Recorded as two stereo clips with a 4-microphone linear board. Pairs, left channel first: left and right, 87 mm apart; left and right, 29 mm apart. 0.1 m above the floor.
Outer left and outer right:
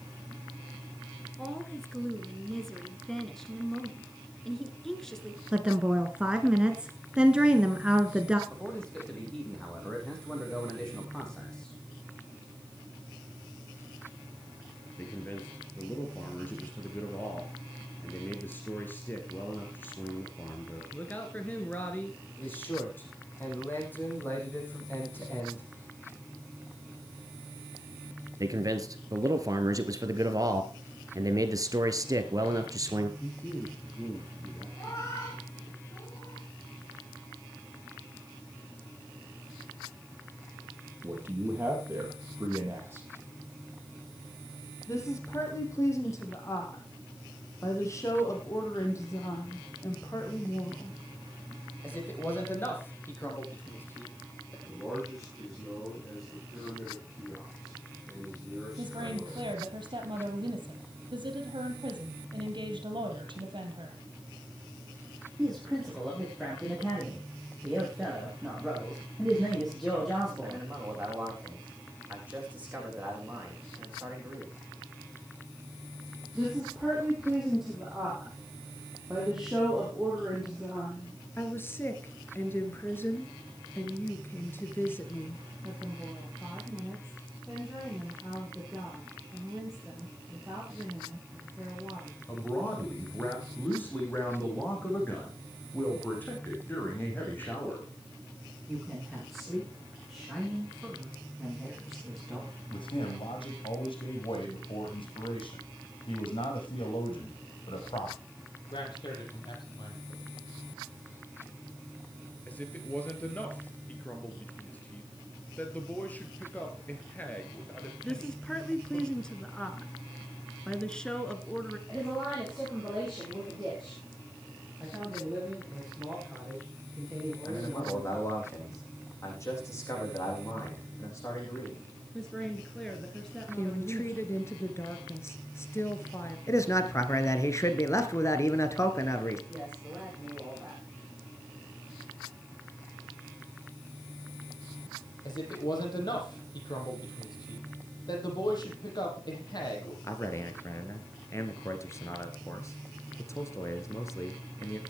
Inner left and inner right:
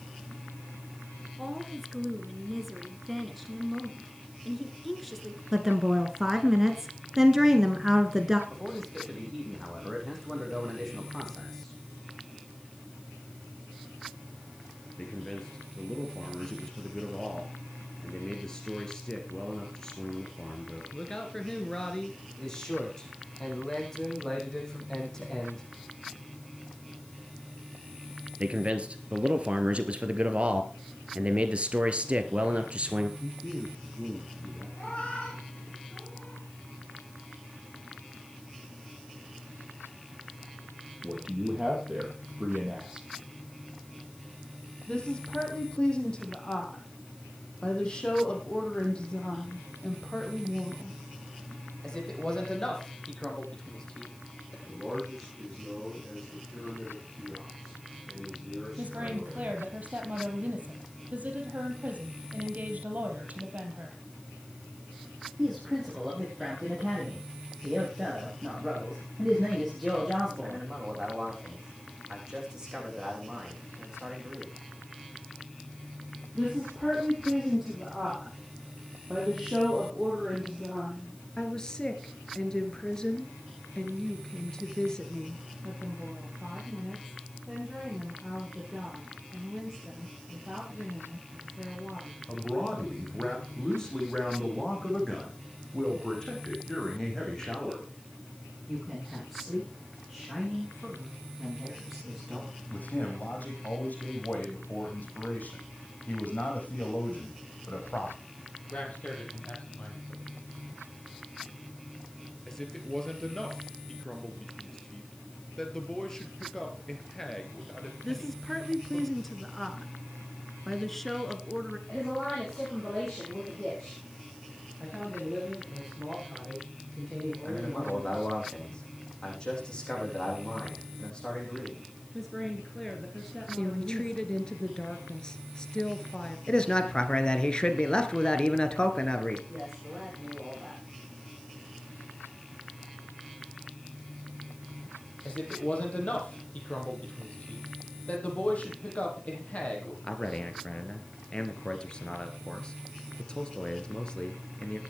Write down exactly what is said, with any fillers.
All his gloom and misery vanished in a moment, and he anxiously... Let them boil five minutes, then drain them out of the duck. Before this fish to be eaten, however, it has to undergo an additional process. They convinced the little farmers it was for the good of all, and they made the story stick well enough to swing the farm goat. Look out for him, Robbie. It's short, and Langdon lighted it from end to end. They convinced the little farmers it was for the good of all, and they made the story stick well enough to swing. What do you have there, Brienne? This is partly pleasing to the eye, by the show of order and design, and partly moral. As if it wasn't enough, he grumbled between his teeth. The largest is known as the Pyramid of Cheops, and is nearest... His brain declared that her stepmother was innocent, visited her in prison, and engaged a lawyer to defend her. He is principal of Miss Frampton Academy. The young fellow, not Ruggles, and his name is George Osborne. I'm in a muddle about a lot of things. I've just discovered that I have a mind, and I'm starting to read. This is partly pleasing to the eye, by the show of order and design. I was sick and in prison, and you came to visit me. Let them boil five minutes, then drain them out of the dock, and rinse them without vinegar and fair water. A broadleaf wrapped loosely round the lock of a gun will protect it during a heavy shower. You can have sleek, shiny fur, and hair is dark. With him, logic always gave way before inspiration. He was not a theologian, but a prophet. Grant stared at him absentmindedly. As if it wasn't enough, he grumbled between his teeth, that the boy should pick up a hag without a... This is partly pleasing to the eye, by the show of order... There's a line of circumvallation with a ditch. I found him living in a small cottage containing... I'm in a muddle about a lot of things. I've just discovered that I have a mind, and I'm starting to read. Miss Brain declared that her stepmother... He retreated into the darkness. Still fire. It is not proper that he should be left without even a token of re. Yes, the lad knew all that. As if it wasn't enough, he grumbled between his teeth, that the boy should pick up in Hag. I've read Anna Karenina and the Kreutzer Sonata, of course. But Tolstoy is mostly in the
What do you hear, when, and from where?
1.4 s a woman speaking: 5° left (ahead or behind), 1.7 m
5.5 s a woman speaking: 10° right (ahead or behind), 1.1 m
8.5 s a man speaking: 10° left (ahead or behind), 4.5 m
15.0 s a man speaking: 25° left (ahead or behind), 1.9 m
20.9 s a man speaking: 20° left (ahead or behind), 1.3 m
22.4 s a man speaking: 20° left (ahead or behind), 5 m
28.4 s a man speaking: 40° right (ahead or behind), 1.5 m
33.2 s a man speaking: 15° left (ahead or behind), 2 m
34.8 s a cat meowing: 35° left (ahead or behind), 4.5 m
41.0 s a man speaking: 25° right (ahead or behind), 4 m
44.9 s a woman speaking: 35° left (ahead or behind), 3.5 m
51.8 s a man speaking: 25° left (ahead or behind), 4 m
54.6 s a man speaking: centre (ahead or behind), 7 m
58.8 s a woman speaking: 65° right (ahead or behind), 3 m
65.4 s a man speaking: centre (ahead or behind), 4.5 m
70.4 s a man speaking: 20° right (ahead or behind), 6.5 m
76.3 s a woman speaking: 5° right (ahead or behind), 4.5 m
81.4 s a woman speaking: 25° left (ahead or behind), 1.9 m
85.6 s a woman speaking: centre (ahead or behind), 4 m
92.3 s a man speaking: 25° left (ahead or behind), 5.5 m
98.7 s a woman speaking: 5° left (ahead or behind), 10 m
102.7 s a man speaking: 75° left (ahead or behind), 4.5 m
108.7 s a man speaking: 60° left (ahead or behind), 3 m
112.5 s a man speaking: 20° left (ahead or behind), 2 m
118.0 s a woman speaking: 10° left (ahead or behind), 1.3 m
121.9 s a woman speaking: 10° left (ahead or behind), 6 m
124.8 s a man speaking: centre (ahead or behind), 6.5 m
127.5 s a man speaking: 30° left (ahead or behind), 6 m
132.1 s a woman speaking: 5° left (ahead or behind), 1.8 m
133.6 s a woman speaking: 30° left (ahead or behind), 1.4 m
136.5 s a man speaking: 35° left (ahead or behind), 1.3 m
139.5 s a man speaking: 5° right (ahead or behind), 9 m
145.2 s a man speaking: 50° left (ahead or behind), 4 m
150.0 s a man speaking: 35° left (ahead or behind), 1.7 m